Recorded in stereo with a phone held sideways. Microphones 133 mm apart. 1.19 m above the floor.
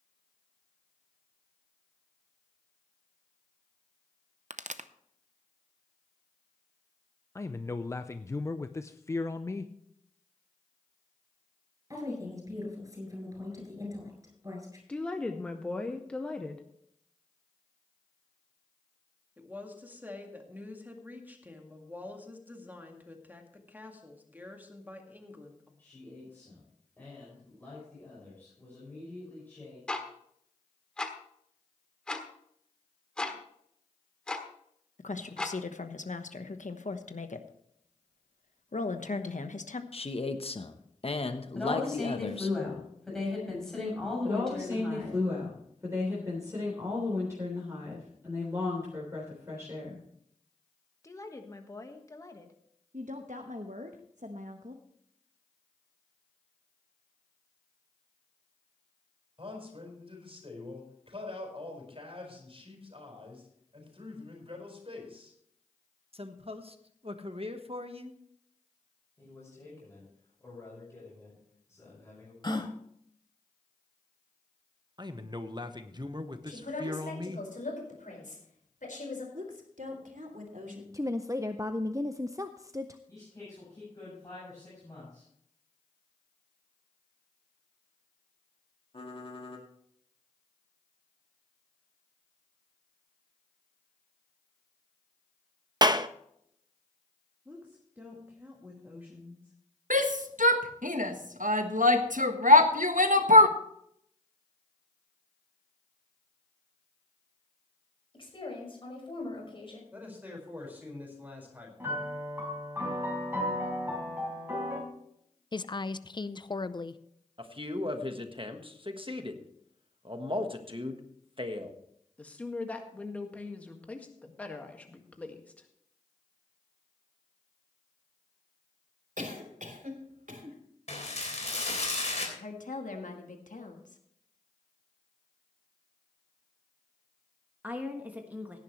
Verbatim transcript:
I am in no laughing humor with this fear on me. Delighted, my boy, delighted. It was to say that news had reached him of Wallace's design to attack the castles garrisoned by England. She ate some, and, like the others, was immediately changed. The question proceeded from his master, who came forth to make it. Roland turned to him, his temper. She ate some, and, and like the, the others, they flew out, for they had been sitting all the winter all the same in the hive. They flew out, for they had been sitting all the winter in the hive, and they longed for a breath of fresh air. Delighted, my boy, delighted. You don't doubt my word? Said my uncle. Hans went into the stable, cut out all the calves' and sheep's eyes, and threw them in Gretel's face. Some post or career for you? He was taking it, or rather getting it, instead of having a... I am in no laughing humor with this fear on me. She put on spectacles to look at the prince, but she was a... Looks don't count with Ocean. Two minutes later, Bobby McGinnis himself stood... These cakes will keep good five or six months. Looks don't count with oceans. Mister Penis, I'd like to wrap you in a per... Experienced on a former occasion. Let us therefore assume this last time. His eyes pained horribly. A few of his attempts succeeded. A multitude failed. The sooner that window pane is replaced, the better I shall be pleased. Hard tell they're mighty big towns. Iron is in England.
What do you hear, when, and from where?
4.5 s a pop: 65° right (ahead or behind), 0.6 m
7.3 s a man speaking: 20° left (ahead or behind), 0.5 m
11.9 s a woman speaking: 25° right (ahead or behind), 8.5 m
14.9 s a woman speaking: 10° left (ahead or behind), 0.8 m
19.4 s a woman speaking: 15° right (ahead or behind), 1.9 m
25.8 s a man speaking: 15° left (ahead or behind), 6 m
29.9 s ticking: 5° left (ahead or behind), 1.4 m
35.0 s a woman speaking: 70° left (ahead or behind), 1.1 m
39.9 s a man speaking: 45° left (ahead or behind), 1.0 m
41.5 s a woman speaking: 5° left (ahead or behind), 7.5 m
44.2 s a woman speaking: 20° right (ahead or behind), 3.5 m
51.0 s a woman speaking: 25° left (ahead or behind), 1.5 m
52.9 s a woman speaking: 70° right (ahead or behind), 0.9 m
59.4 s a man speaking: 45° right (ahead or behind), 4.5 m
66.1 s a man speaking: 50° right (ahead or behind), 1.2 m
69.2 s a man speaking: 20° left (ahead or behind), 5.5 m
72.4 s a gasp: 35° left (ahead or behind), 1.2 m
75.0 s a man speaking: 30° right (ahead or behind), 1.1 m
76.5 s a man speaking: 85° left, 5 m
79.3 s a woman speaking: 85° right, 3 m
80.9 s a woman speaking: 25° right (ahead or behind), 0.5 m
83.1 s a man speaking: 25° left (ahead or behind), 7.5 m
88.9 s typing on a keyboard: 45° left (ahead or behind), 2.0 m
95.8 s a clap: 35° right (ahead or behind), 0.6 m
97.5 s a woman speaking: 15° right (ahead or behind), 2.5 m
99.9 s a shout: 80° right, 1.3 m
108.1 s a woman speaking: 40° left (ahead or behind), 5.5 m
109.9 s a man speaking: 10° right (ahead or behind), 5 m
111.8 s a piano: 15° right (ahead or behind), 4 m
115.5 s a woman speaking: 35° left (ahead or behind), 0.6 m
117.4 s a man speaking: 40° right (ahead or behind), 1.4 m
122.2 s a woman speaking: 10° left (ahead or behind), 1.8 m
129.2 s a cough: 85° right, 3.5 m
130.9 s dishes clattering: 60° left (ahead or behind), 3.5 m
132.4 s a woman speaking: 75° left (ahead or behind), 1.5 m
137.6 s a woman speaking: 15° right (ahead or behind), 1.3 m